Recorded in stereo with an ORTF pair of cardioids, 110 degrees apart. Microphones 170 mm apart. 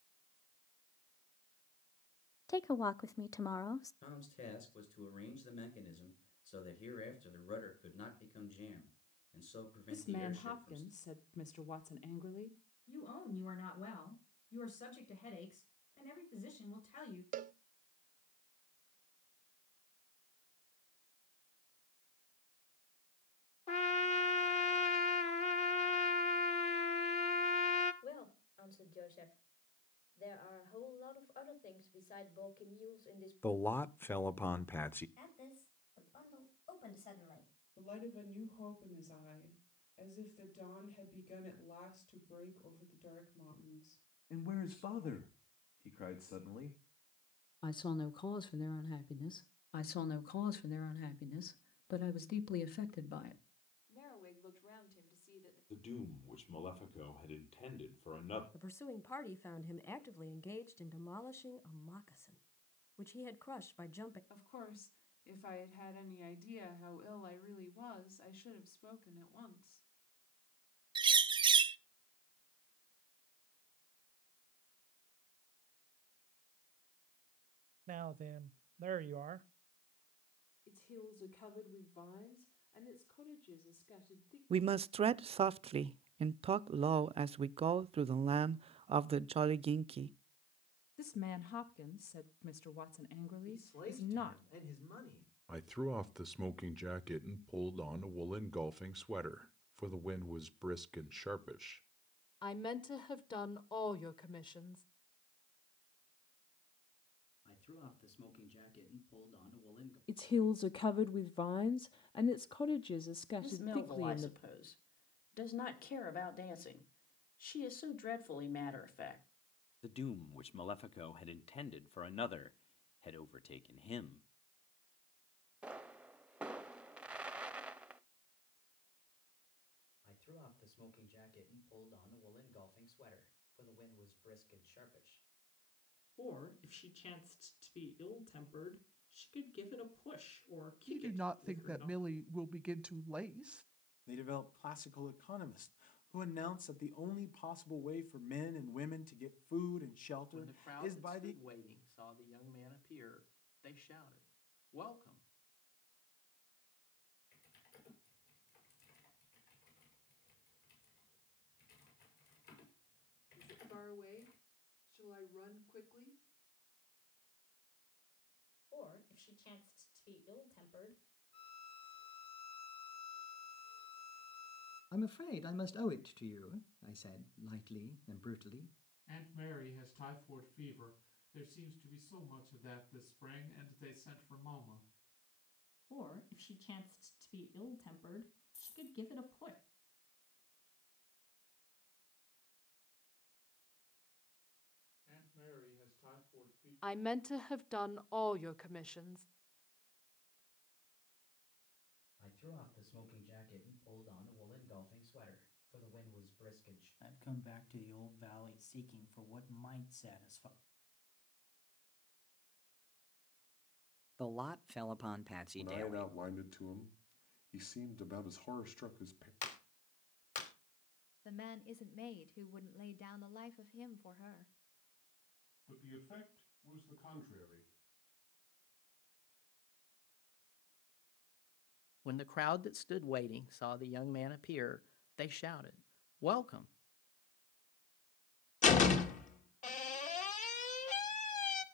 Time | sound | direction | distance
2.5 | a woman speaking | 20° left | 0.7 m
4.0 | a man speaking | 45° left | 6 m
9.9 | a woman speaking | 45° left | 1.6 m
12.9 | a woman speaking | 50° left | 8 m
17.3 | a cowbell | 55° right | 0.7 m
23.7 | a trumpet | 40° left | 1.5 m
28.0 | a woman speaking | 55° left | 4 m
33.4 | a man speaking | 15° left | 0.8 m
35.2 | a woman speaking | 55° left | 8 m
37.8 | a woman speaking | 50° left | 9.5 m
44.3 | a man speaking | 65° left | 1.9 m
47.6 | a woman speaking | 30° left | 1.1 m
49.7 | a woman speaking | 65° left | 1.7 m
53.9 | a woman speaking | 60° left | 4.5 m
55.7 | a man speaking | 40° left | 5 m
58.5 | a woman speaking | 15° left | 1.3 m
64.3 | a woman speaking | 65° left | 3.5 m
71.0 | a bird | 30° right | 0.8 m
77.9 | a man speaking | 50° right | 0.7 m
80.7 | a woman speaking | 65° left | 3.5 m
84.5 | a man speaking | 35° right | 0.6 m
91.0 | a woman speaking | 70° left | 1.2 m
93.5 | a man speaking | 65° left | 5 m
95.5 | a man speaking | straight ahead | 0.8 m
102.4 | a woman speaking | 30° left | 1.2 m
107.5 | a man speaking | 45° left | 4 m
110.1 | a woman speaking | 30° left | 0.7 m
113.4 | a woman speaking | 60° left | 3 m
119.8 | a man speaking | 35° left | 0.9 m
125.6 | a pop | 5° right | 0.9 m
130.0 | a man speaking | 65° left | 6.5 m
136.2 | a woman speaking | 45° left | 4.5 m
140.9 | a woman speaking | 5° right | 1.0 m
144.1 | a man speaking | 55° left | 1.5 m
150.3 | a man speaking | 60° left | 3 m
157.3 | typing on a keyboard | 65° left | 7 m
163.4 | a woman speaking | 65° left | 5 m
168.7 | a woman speaking | 60° left | 6.5 m
171.3 | a violin | 40° left | 3.5 m
174.9 | a man speaking | 30° left | 2 m
179.1 | a man speaking | 55° left | 10 m
185.9 | a woman speaking | 35° left | 2.5 m
188.5 | a dropped coin | 40° left | 2.5 m
195.1 | a man speaking | 60° left | 6 m
196.8 | a woman speaking | 5° left | 0.7 m
202.2 | a man speaking | 65° left | 9 m
207.0 | a man speaking | 45° left | 3 m
214.2 | a man speaking | straight ahead | 0.5 m
215.6 | a man speaking | 60° left | 1.7 m
219.4 | a clap | 50° left | 3.5 m
221.2 | a woman speaking | 65° left | 1.4 m
225.7 | a man speaking | 55° left | 8.5 m
232.1 | a man speaking | 70° left | 0.6 m
238.6 | a door slam | 50° left | 1.8 m